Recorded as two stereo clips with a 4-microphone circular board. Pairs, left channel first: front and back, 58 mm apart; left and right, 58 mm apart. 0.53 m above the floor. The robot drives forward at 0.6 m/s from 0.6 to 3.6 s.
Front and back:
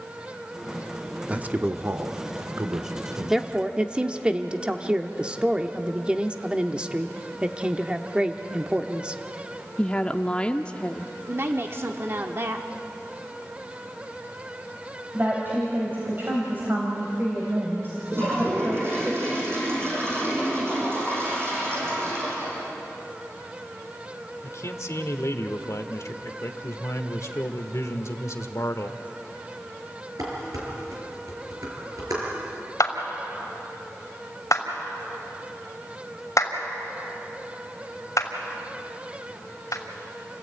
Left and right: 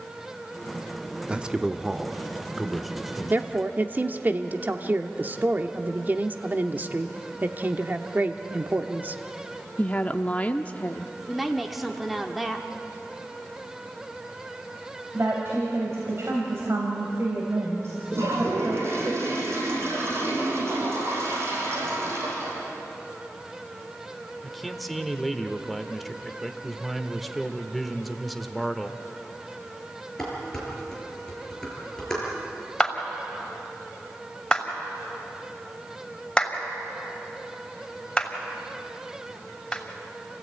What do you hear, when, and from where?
1.3 s a man speaking: 140° right, 0.8 m; by 3.4 s 170° right, 1.7 m
3.3 s a woman speaking: 100° right, 0.9 m; by 9.2 s 120° right, 1.0 m
9.8 s a woman speaking: 50° left, 0.7 m
11.3 s a woman speaking: 175° right, 1.1 m
15.1 s a woman speaking: 125° right, 3.5 m
18.1 s a toilet flushing: 130° right, 7 m
24.4 s a man speaking: straight ahead, 1.3 m
30.2 s dishes clattering: 170° left, 6 m
32.8 s a clap: 15° left, 3 m